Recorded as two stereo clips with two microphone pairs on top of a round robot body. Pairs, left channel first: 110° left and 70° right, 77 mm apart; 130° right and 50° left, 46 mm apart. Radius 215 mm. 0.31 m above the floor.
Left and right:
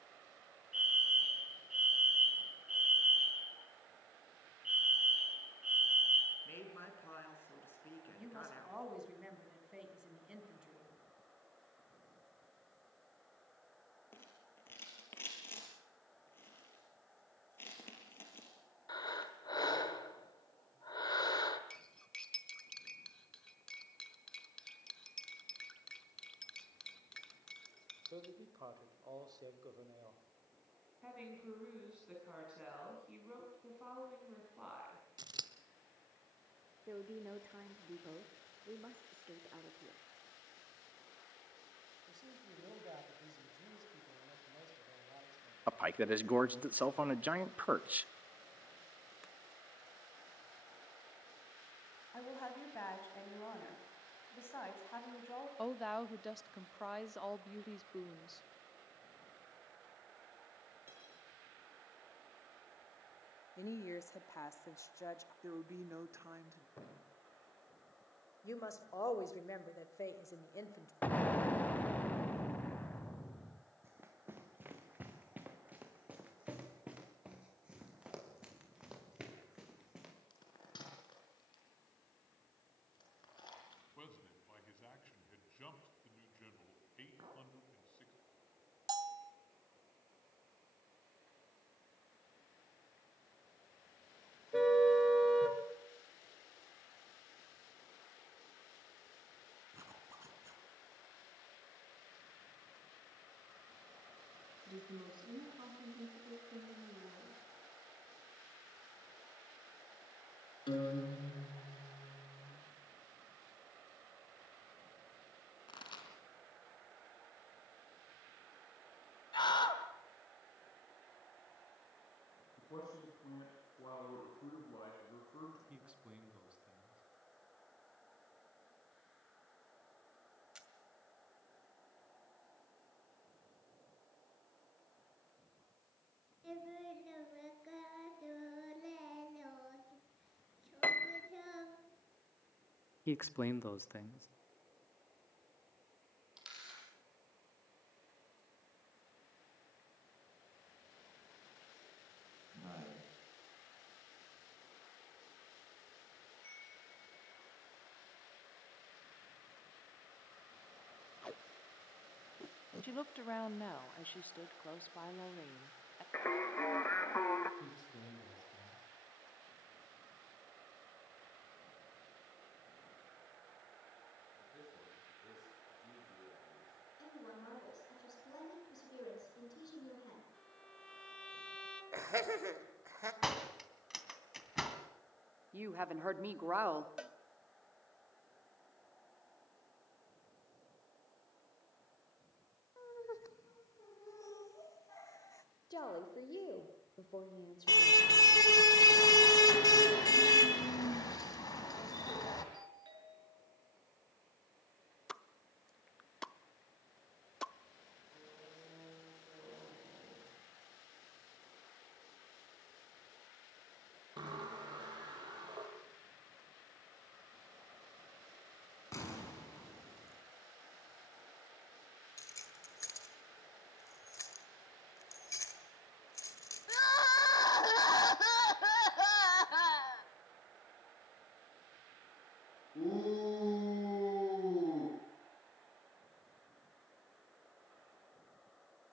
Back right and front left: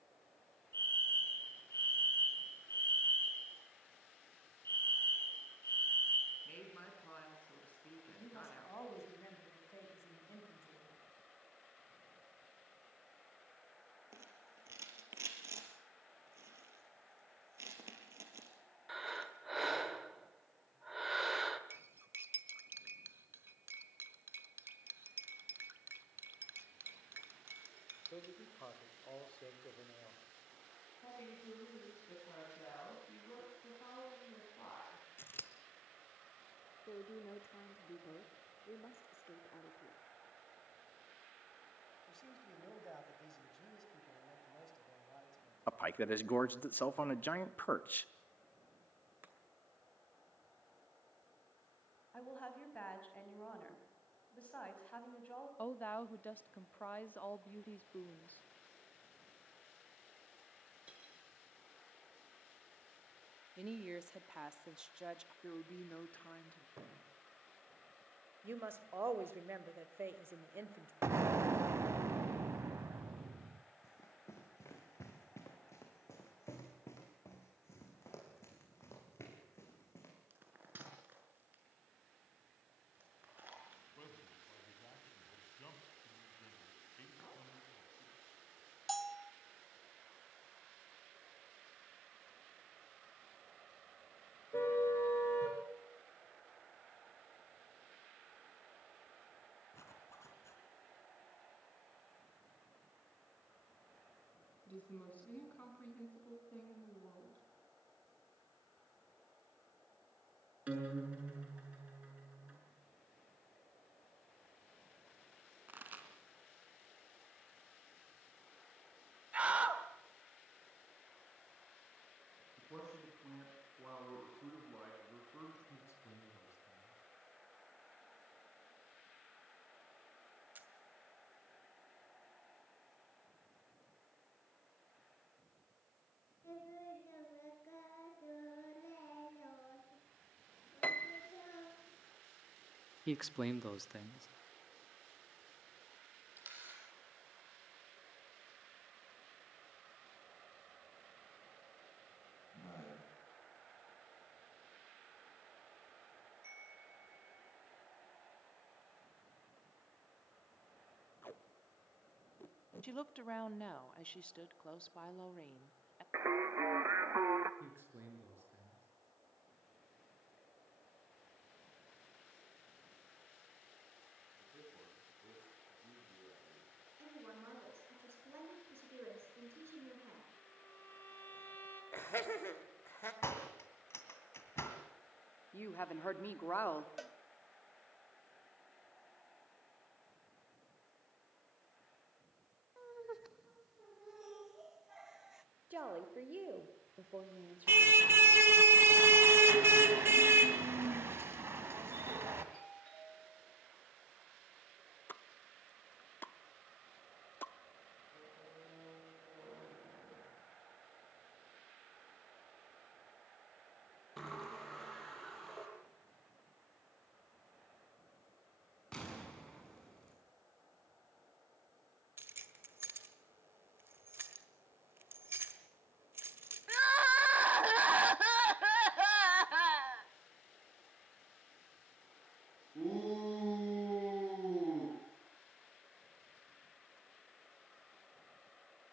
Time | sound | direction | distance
0.7 | a fire alarm | 150° right | 9.5 m
6.5 | a woman speaking | 175° left | 5.5 m
8.2 | a woman speaking | 145° right | 4.5 m
14.1 | a rattle | 50° left | 3 m
18.9 | breathing | 130° left | 2 m
21.7 | cutlery clinking | 30° left | 1.3 m
28.1 | a man speaking | 70° right | 3 m
31.0 | a woman speaking | 145° right | 6 m
35.2 | scissors | 90° right | 0.9 m
36.9 | a woman speaking | 130° right | 1.4 m
42.1 | a man speaking | 50° right | 4 m
45.7 | a man speaking | 115° right | 1.0 m
49.2 | chopping | 20° left | 2.5 m
52.1 | a woman speaking | 170° left | 4 m
55.6 | a woman speaking | 150° right | 0.9 m
60.9 | cutlery clinking | 10° right | 5.5 m
63.6 | a woman speaking | 95° left | 1.2 m
65.4 | a woman speaking | 80° right | 1.4 m
66.8 | a thud | 50° left | 4 m
68.4 | a woman speaking | 65° left | 2 m
71.0 | an explosion | 40° left | 1.3 m
73.8 | running footsteps | 125° right | 3 m
80.3 | a bell | 95° left | 5 m
84.0 | a man speaking | 175° right | 3.5 m
87.2 | a clink | 60° right | 3.5 m
88.9 | a bell | 40° right | 0.6 m
94.5 | a car horn | 160° right | 4 m
99.7 | a zipper | 120° right | 3.5 m
104.7 | a woman speaking | 75° right | 4.5 m
110.7 | a guitar | 110° left | 7 m
115.7 | a pop | 100° left | 3 m
119.3 | a scream | 110° left | 2.5 m
122.6 | a man speaking | 130° left | 5 m
125.7 | a man speaking | 140° right | 4.5 m
130.6 | a camera shutter | 10° left | 2 m
136.4 | singing | 155° right | 4 m
140.8 | a piano | straight behind | 1.1 m
143.1 | a man speaking | 125° left | 0.9 m
146.4 | a camera shutter | 15° left | 7 m
152.5 | a man speaking | 125° right | 6 m
156.4 | a chime | 50° left | 3.5 m
161.2 | tape being pulled | 170° right | 0.7 m
162.8 | a woman speaking | 175° left | 1.1 m
166.1 | singing | 45° left | 0.9 m
167.6 | a man speaking | 80° left | 6.5 m
174.4 | a man speaking | 15° left | 4.5 m
177.0 | a woman speaking | 75° left | 8.5 m
180.3 | a violin | 170° right | 2.5 m
181.9 | laughter | 110° right | 3 m
183.2 | a door slam | 155° right | 2.5 m
185.5 | a woman speaking | 110° right | 1.5 m
187.0 | a cowbell | 20° right | 1.5 m
192.8 | laughter | 115° left | 1.6 m
195.7 | a woman speaking | 90° left | 2 m
197.7 | a car horn | 75° left | 2.5 m
202.5 | a doorbell | 65° right | 9 m
205.1 | a pop | 165° right | 0.8 m
208.1 | a squeak | straight ahead | 4 m
214.2 | a sliding door | 45° right | 6 m
218.9 | an explosion | 160° left | 6.5 m
222.2 | keys jangling | 65° left | 1.9 m
226.7 | crying | 90° left | 0.7 m
232.8 | a shout | 135° left | 6 m